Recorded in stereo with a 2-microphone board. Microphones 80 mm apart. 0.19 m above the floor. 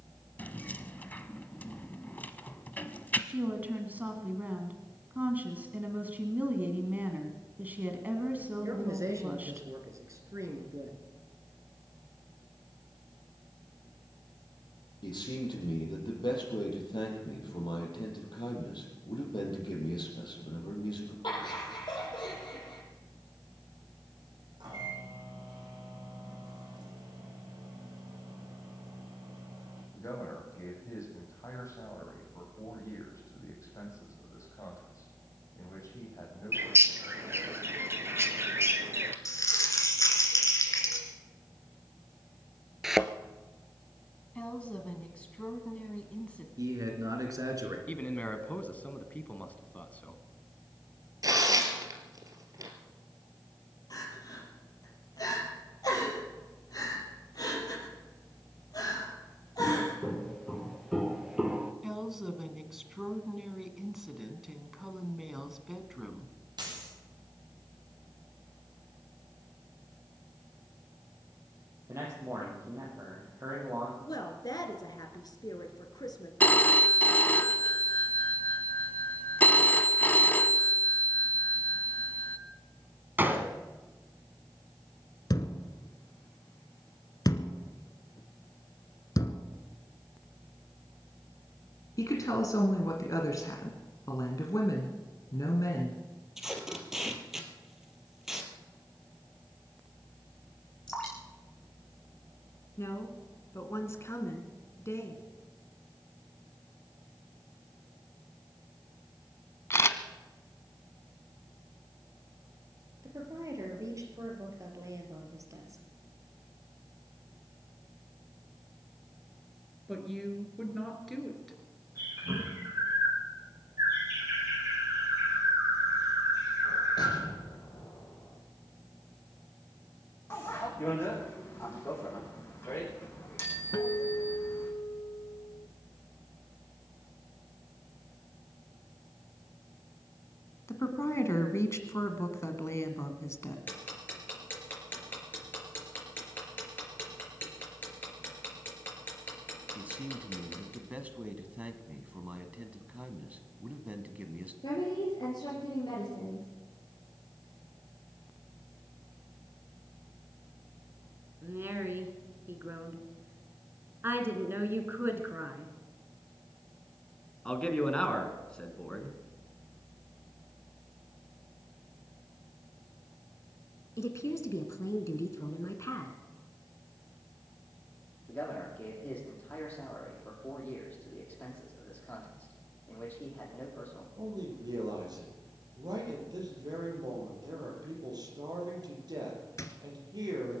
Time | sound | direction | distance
0.4 | keys jangling | 25° left (ahead or behind) | 0.8 m
3.3 | a woman speaking | 25° right (ahead or behind) | 1.8 m
8.6 | a man speaking | 40° right (ahead or behind) | 3 m
15.0 | a man speaking | 75° left (ahead or behind) | 5 m
21.2 | laughter | 80° left | 6.5 m
24.6 | a microwave | 65° right (ahead or behind) | 8 m
29.9 | a man speaking | 40° left (ahead or behind) | 5 m
36.5 | a bird | 35° right (ahead or behind) | 1.2 m
39.2 | crumpling | 45° left (ahead or behind) | 3 m
42.8 | a thud | 5° right (ahead or behind) | 0.7 m
44.4 | a woman speaking | 15° left (ahead or behind) | 1.3 m
46.6 | a man speaking | 50° right (ahead or behind) | 3 m
47.9 | a man speaking | 20° left (ahead or behind) | 1.3 m
51.2 | tearing paper | 50° right (ahead or behind) | 2 m
53.9 | crying | 55° left (ahead or behind) | 4.5 m
59.6 | footsteps | 10° left (ahead or behind) | 4 m
61.8 | a woman speaking | 5° right (ahead or behind) | 1.5 m
66.6 | a dropped coin | 65° right (ahead or behind) | 7.5 m
71.9 | a man speaking | 35° right (ahead or behind) | 6.5 m
74.0 | a woman speaking | 60° left (ahead or behind) | 2.5 m
76.4 | a phone ringing | 25° left (ahead or behind) | 0.7 m
83.2 | a gunshot | 25° right (ahead or behind) | 1.5 m
85.3 | a thud | 55° left (ahead or behind) | 1.1 m
92.0 | a woman speaking | 50° left (ahead or behind) | 1.7 m
96.4 | tape being pulled | 5° right (ahead or behind) | 2 m
100.9 | dripping | 15° left (ahead or behind) | 5 m
102.8 | a woman speaking | 35° left (ahead or behind) | 2 m
109.7 | a camera shutter | 35° left (ahead or behind) | 0.8 m
113.0 | a woman speaking | 45° right (ahead or behind) | 3.5 m
119.9 | a woman speaking | centre (ahead or behind) | 3 m
122.0 | a bird | 45° right (ahead or behind) | 9 m
127.0 | an explosion | 65° left (ahead or behind) | 3.5 m
130.3 | a bicycle bell | 30° left (ahead or behind) | 6 m
133.7 | a guitar | 60° left (ahead or behind) | 0.7 m
140.7 | a woman speaking | 40° left (ahead or behind) | 1.6 m
143.7 | ticking | 25° left (ahead or behind) | 4 m
149.8 | a man speaking | 20° right (ahead or behind) | 1.3 m
154.6 | a woman speaking | 70° left (ahead or behind) | 3.5 m
161.4 | a woman speaking | 30° right (ahead or behind) | 2 m
167.4 | a man speaking | 10° left (ahead or behind) | 2 m
174.0 | a woman speaking | 40° left (ahead or behind) | 1.8 m
178.3 | a man speaking | 20° left (ahead or behind) | 5.5 m
184.2 | a man speaking | 60° right (ahead or behind) | 5 m
189.6 | a squeak | 40° left (ahead or behind) | 1.4 m